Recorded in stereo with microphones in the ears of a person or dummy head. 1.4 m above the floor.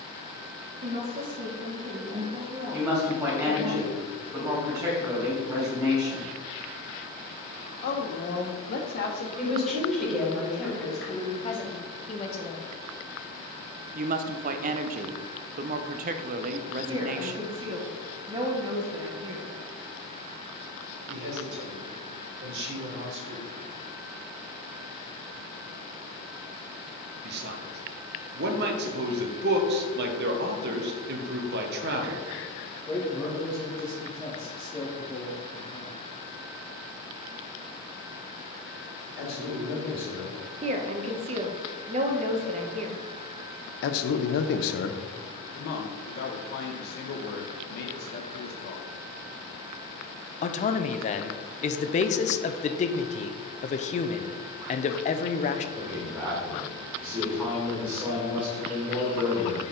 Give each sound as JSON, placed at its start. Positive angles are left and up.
{"t": 0.8, "sound": "a woman speaking", "side_deg": -35, "distance_m": 1.5}
{"t": 2.7, "sound": "a woman speaking", "side_deg": -20, "distance_m": 3.0}
{"t": 7.8, "sound": "a woman speaking", "side_deg": 65, "distance_m": 1.8}
{"t": 9.4, "sound": "a woman speaking", "side_deg": 5, "distance_m": 2.5}
{"t": 11.4, "sound": "a woman speaking", "side_deg": 40, "distance_m": 1.3}
{"t": 13.9, "sound": "a woman speaking", "side_deg": -45, "distance_m": 0.6}
{"t": 16.9, "sound": "a woman speaking", "side_deg": -25, "distance_m": 1.5}
{"t": 21.1, "sound": "a man speaking", "side_deg": -65, "distance_m": 2.0}
{"t": 27.2, "sound": "a man speaking", "side_deg": -60, "distance_m": 1.1}
{"t": 32.9, "sound": "a man speaking", "side_deg": 15, "distance_m": 1.3}
{"t": 39.2, "sound": "a man speaking", "side_deg": 35, "distance_m": 3.0}
{"t": 40.6, "sound": "a woman speaking", "side_deg": -35, "distance_m": 1.1}
{"t": 43.8, "sound": "a man speaking", "side_deg": 70, "distance_m": 0.8}
{"t": 45.5, "sound": "a man speaking", "side_deg": 65, "distance_m": 1.2}
{"t": 50.4, "sound": "a man speaking", "side_deg": 35, "distance_m": 0.5}
{"t": 55.8, "sound": "a man speaking", "side_deg": -10, "distance_m": 2.0}